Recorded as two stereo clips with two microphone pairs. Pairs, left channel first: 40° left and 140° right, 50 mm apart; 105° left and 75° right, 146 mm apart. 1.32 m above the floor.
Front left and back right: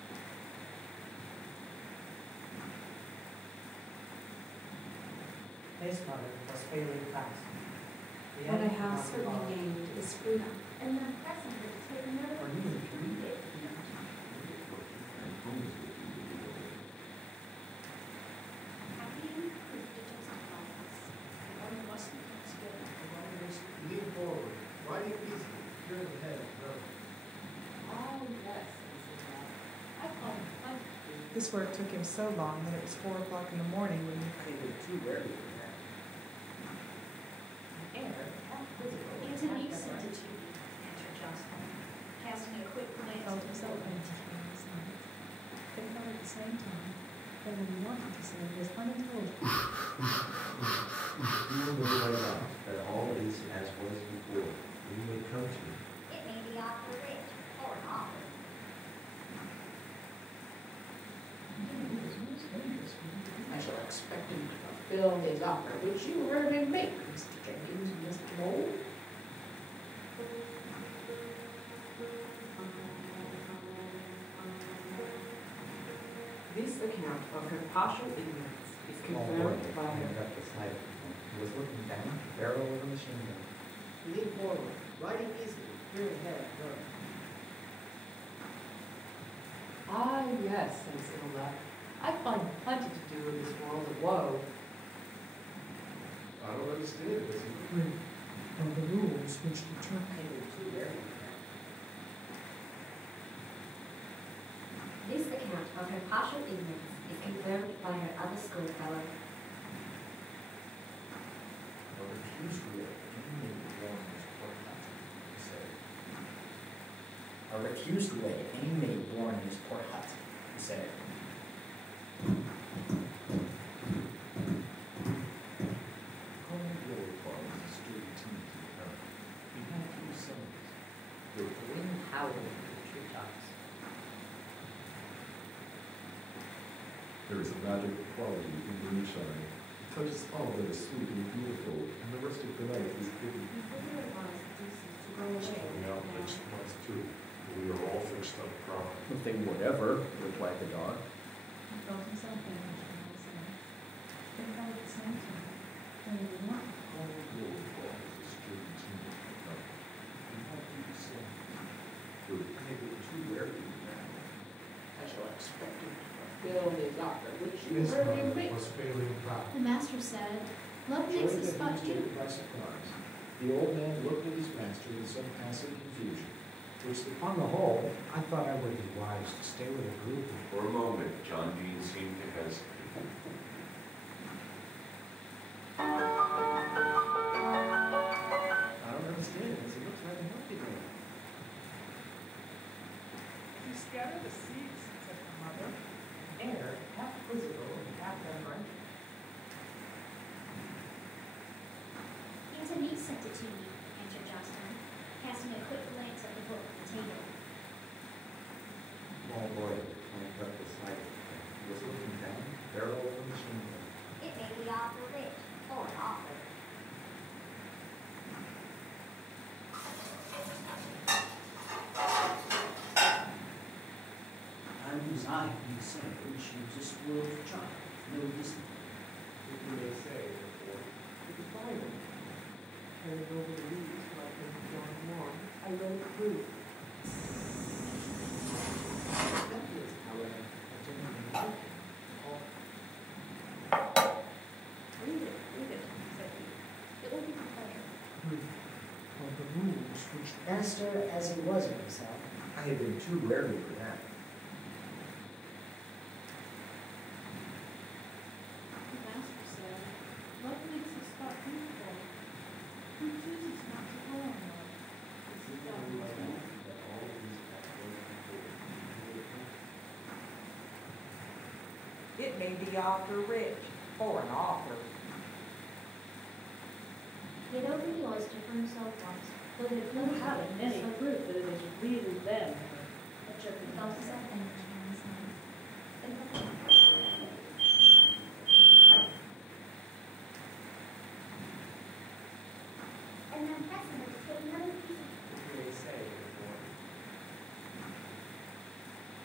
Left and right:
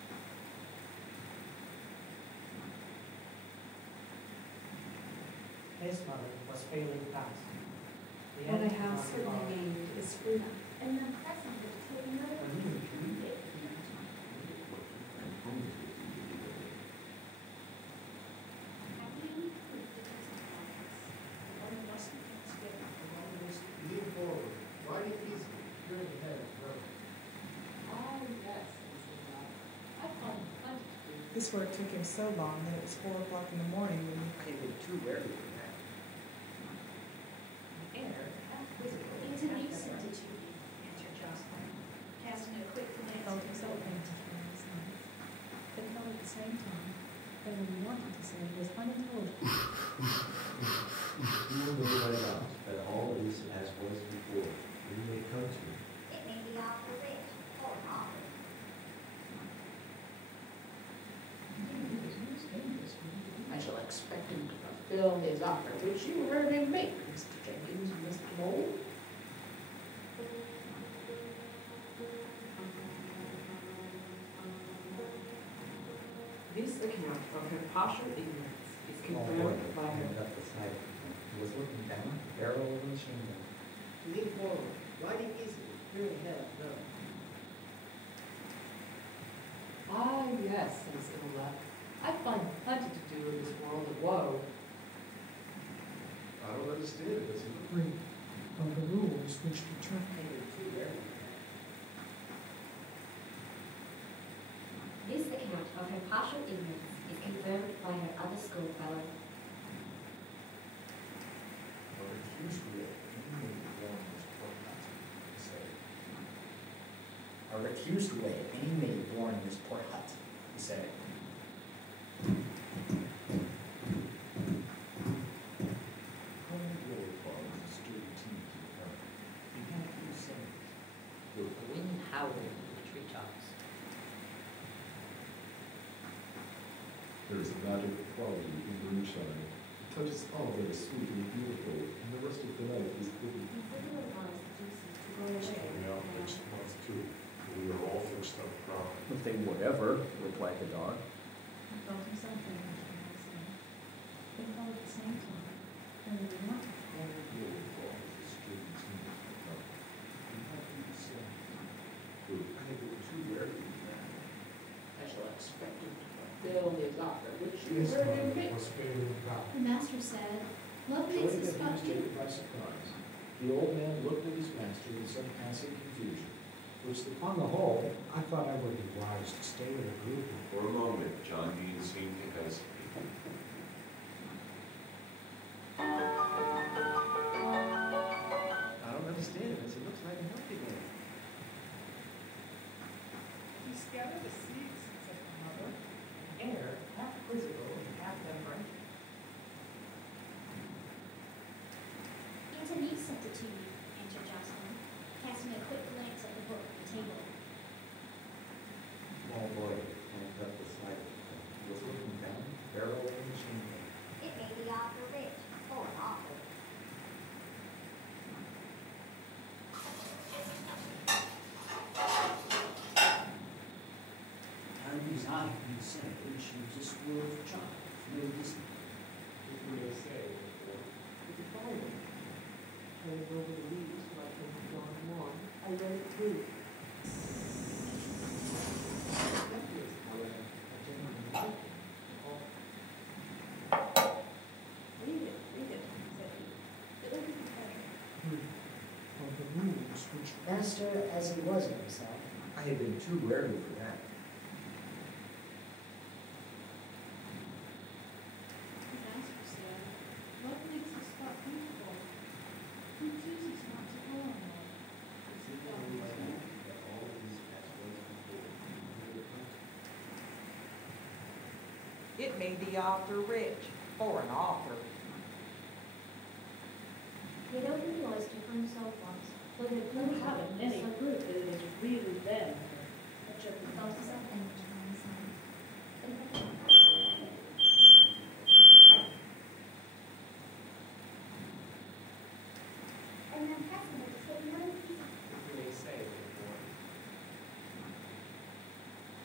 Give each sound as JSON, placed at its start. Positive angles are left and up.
{"t": 5.8, "sound": "a man speaking", "azimuth_deg": -120, "distance_m": 1.6}
{"t": 8.4, "sound": "a woman speaking", "azimuth_deg": -60, "distance_m": 1.3}
{"t": 10.8, "sound": "a woman speaking", "azimuth_deg": -80, "distance_m": 1.3}
{"t": 12.4, "sound": "a man speaking", "azimuth_deg": -75, "distance_m": 0.8}
{"t": 14.3, "sound": "a man speaking", "azimuth_deg": 30, "distance_m": 0.8}
{"t": 19.0, "sound": "a woman speaking", "azimuth_deg": -50, "distance_m": 0.6}
{"t": 21.5, "sound": "a woman speaking", "azimuth_deg": 135, "distance_m": 0.7}
{"t": 23.8, "sound": "a man speaking", "azimuth_deg": 155, "distance_m": 1.4}
{"t": 27.8, "sound": "a woman speaking", "azimuth_deg": -25, "distance_m": 0.9}
{"t": 31.3, "sound": "a woman speaking", "azimuth_deg": 150, "distance_m": 0.5}
{"t": 34.4, "sound": "a man speaking", "azimuth_deg": 20, "distance_m": 0.7}
{"t": 37.7, "sound": "a man speaking", "azimuth_deg": -85, "distance_m": 0.8}
{"t": 39.2, "sound": "a woman speaking", "azimuth_deg": -65, "distance_m": 2.0}
{"t": 43.1, "sound": "a woman speaking", "azimuth_deg": -145, "distance_m": 0.6}
{"t": 49.4, "sound": "breathing", "azimuth_deg": 105, "distance_m": 0.6}
{"t": 51.5, "sound": "a man speaking", "azimuth_deg": -125, "distance_m": 2.0}
{"t": 56.1, "sound": "a woman speaking", "azimuth_deg": -65, "distance_m": 1.7}
{"t": 61.5, "sound": "a woman speaking", "azimuth_deg": -65, "distance_m": 2.0}
{"t": 63.5, "sound": "a woman speaking", "azimuth_deg": 35, "distance_m": 1.0}
{"t": 70.2, "sound": "a piano", "azimuth_deg": -155, "distance_m": 0.8}
{"t": 76.5, "sound": "a woman speaking", "azimuth_deg": 70, "distance_m": 0.7}
{"t": 79.1, "sound": "a man speaking", "azimuth_deg": -75, "distance_m": 1.7}
{"t": 84.0, "sound": "a man speaking", "azimuth_deg": -50, "distance_m": 1.3}
{"t": 89.9, "sound": "a woman speaking", "azimuth_deg": -75, "distance_m": 1.1}
{"t": 96.4, "sound": "a man speaking", "azimuth_deg": -170, "distance_m": 1.1}
{"t": 97.7, "sound": "a man speaking", "azimuth_deg": -155, "distance_m": 0.9}
{"t": 100.1, "sound": "a man speaking", "azimuth_deg": 140, "distance_m": 1.3}
{"t": 105.0, "sound": "a woman speaking", "azimuth_deg": -135, "distance_m": 2.0}
{"t": 111.9, "sound": "a man speaking", "azimuth_deg": 175, "distance_m": 1.3}
{"t": 117.5, "sound": "a man speaking", "azimuth_deg": -5, "distance_m": 1.0}
{"t": 122.2, "sound": "tapping", "azimuth_deg": -135, "distance_m": 1.7}
{"t": 126.4, "sound": "a man speaking", "azimuth_deg": 150, "distance_m": 0.7}
{"t": 131.6, "sound": "a man speaking", "azimuth_deg": -160, "distance_m": 1.0}
{"t": 137.3, "sound": "a man speaking", "azimuth_deg": -110, "distance_m": 1.4}
{"t": 143.5, "sound": "a woman speaking", "azimuth_deg": -130, "distance_m": 1.4}
{"t": 145.4, "sound": "a man speaking", "azimuth_deg": 155, "distance_m": 1.2}
{"t": 149.1, "sound": "a man speaking", "azimuth_deg": -5, "distance_m": 0.6}
{"t": 151.7, "sound": "a woman speaking", "azimuth_deg": -160, "distance_m": 0.7}
{"t": 156.9, "sound": "a man speaking", "azimuth_deg": -80, "distance_m": 1.8}
{"t": 162.6, "sound": "a man speaking", "azimuth_deg": 140, "distance_m": 1.2}
{"t": 164.9, "sound": "a woman speaking", "azimuth_deg": -60, "distance_m": 1.5}
{"t": 167.7, "sound": "a man speaking", "azimuth_deg": -65, "distance_m": 2.0}
{"t": 169.5, "sound": "a woman speaking", "azimuth_deg": -60, "distance_m": 0.9}
{"t": 171.1, "sound": "a man speaking", "azimuth_deg": -150, "distance_m": 1.4}
{"t": 177.2, "sound": "a man speaking", "azimuth_deg": -90, "distance_m": 0.7}
{"t": 180.5, "sound": "a man speaking", "azimuth_deg": -85, "distance_m": 1.7}
{"t": 182.9, "sound": "knocking", "azimuth_deg": -125, "distance_m": 1.1}
{"t": 185.8, "sound": "a piano", "azimuth_deg": -125, "distance_m": 1.6}
{"t": 188.8, "sound": "a man speaking", "azimuth_deg": -170, "distance_m": 0.7}
{"t": 193.6, "sound": "a woman speaking", "azimuth_deg": 115, "distance_m": 0.5}
{"t": 196.2, "sound": "a man speaking", "azimuth_deg": -140, "distance_m": 1.6}
{"t": 202.5, "sound": "a woman speaking", "azimuth_deg": 45, "distance_m": 1.0}
{"t": 209.3, "sound": "a man speaking", "azimuth_deg": 150, "distance_m": 1.3}
{"t": 214.2, "sound": "a woman speaking", "azimuth_deg": -50, "distance_m": 1.5}
{"t": 219.7, "sound": "dishes clattering", "azimuth_deg": -120, "distance_m": 1.4}
{"t": 224.8, "sound": "a man speaking", "azimuth_deg": -80, "distance_m": 1.4}
{"t": 229.3, "sound": "a man speaking", "azimuth_deg": 85, "distance_m": 0.7}
{"t": 231.3, "sound": "a woman speaking", "azimuth_deg": -135, "distance_m": 0.9}
{"t": 237.0, "sound": "crumpling", "azimuth_deg": -100, "distance_m": 1.4}
{"t": 239.5, "sound": "a man speaking", "azimuth_deg": -50, "distance_m": 1.1}
{"t": 241.3, "sound": "cutlery clinking", "azimuth_deg": -30, "distance_m": 0.6}
{"t": 245.0, "sound": "a woman speaking", "azimuth_deg": 125, "distance_m": 0.7}
{"t": 248.2, "sound": "a man speaking", "azimuth_deg": -25, "distance_m": 0.6}
{"t": 250.4, "sound": "a man speaking", "azimuth_deg": 45, "distance_m": 1.0}
{"t": 252.6, "sound": "a man speaking", "azimuth_deg": -140, "distance_m": 1.3}
{"t": 258.9, "sound": "a woman speaking", "azimuth_deg": 100, "distance_m": 0.6}
{"t": 265.4, "sound": "a man speaking", "azimuth_deg": -85, "distance_m": 1.8}
{"t": 272.2, "sound": "a woman speaking", "azimuth_deg": 20, "distance_m": 0.6}
{"t": 277.5, "sound": "a woman speaking", "azimuth_deg": -145, "distance_m": 1.3}
{"t": 279.9, "sound": "a woman speaking", "azimuth_deg": 115, "distance_m": 0.7}
{"t": 283.6, "sound": "a woman speaking", "azimuth_deg": -135, "distance_m": 1.6}
{"t": 286.3, "sound": "a fire alarm", "azimuth_deg": -150, "distance_m": 1.6}
{"t": 293.3, "sound": "a woman speaking", "azimuth_deg": -35, "distance_m": 1.2}
{"t": 295.2, "sound": "a man speaking", "azimuth_deg": -160, "distance_m": 0.7}